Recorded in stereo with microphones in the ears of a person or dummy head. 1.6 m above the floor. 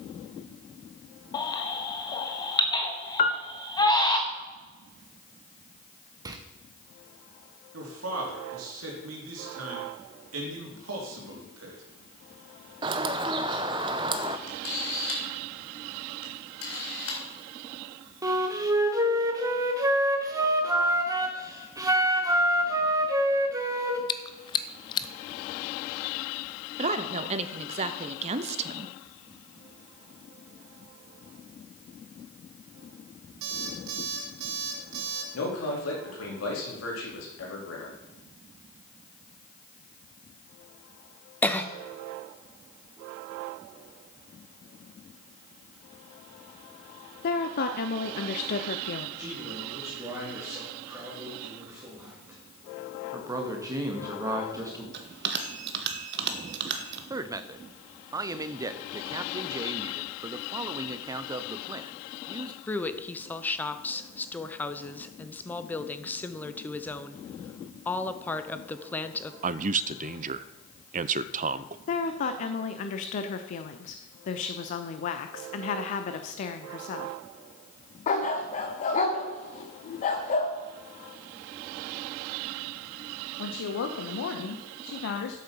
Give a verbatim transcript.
Your father has set me this time an impossible test. But I don't know anything exactly against him. No conflict between vice and virtue was ever rare. Sarah thought Emily understood her feelings. Evelyn was drying herself proudly in her full height. Her brother James arrived just in... Third method. I am in debt to Captain J. Newton for the following account of the plan. Through it, he saw shops, storehouses, and small buildings similar to his own, all a part of the plant of... I'm used to danger, answered Tom. Sarah thought Emily understood her feelings, though she was only wax and had a habit of staring herself. When she awoke in the morning, she found her...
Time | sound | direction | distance
1.3 | a baby crying | 25° left (ahead or behind) | 1.2 m
3.2 | a piano | 40° left (ahead or behind) | 0.7 m
6.2 | a door slam | 15° right (ahead or behind) | 0.7 m
7.7 | a man speaking | 80° right | 3 m
12.8 | a bird | 30° right (ahead or behind) | 0.6 m
14.5 | a camera shutter | 80° left | 4.5 m
18.2 | a flute | 15° right (ahead or behind) | 0.6 m
24.1 | chewing | 25° left (ahead or behind) | 0.6 m
26.8 | a woman speaking | 40° right (ahead or behind) | 0.8 m
33.4 | an alarm clock | 75° right (ahead or behind) | 3 m
35.3 | a man speaking | 80° left | 3.5 m
41.4 | a cough | 5° left (ahead or behind) | 1.1 m
47.2 | a woman speaking | 50° left (ahead or behind) | 0.6 m
49.2 | a man speaking | 10° right (ahead or behind) | 2.5 m
53.1 | a man speaking | 15° right (ahead or behind) | 2 m
54.9 | a bell | 65° right (ahead or behind) | 1.1 m
57.1 | a man speaking | 15° right (ahead or behind) | 0.6 m
62.7 | a woman speaking | 5° left (ahead or behind) | 0.7 m
69.4 | a man speaking | 45° right (ahead or behind) | 0.5 m
71.9 | a woman speaking | 40° left (ahead or behind) | 0.8 m
78.1 | a dog barking | 40° left (ahead or behind) | 1.3 m
83.4 | a woman speaking | 70° left (ahead or behind) | 1.0 m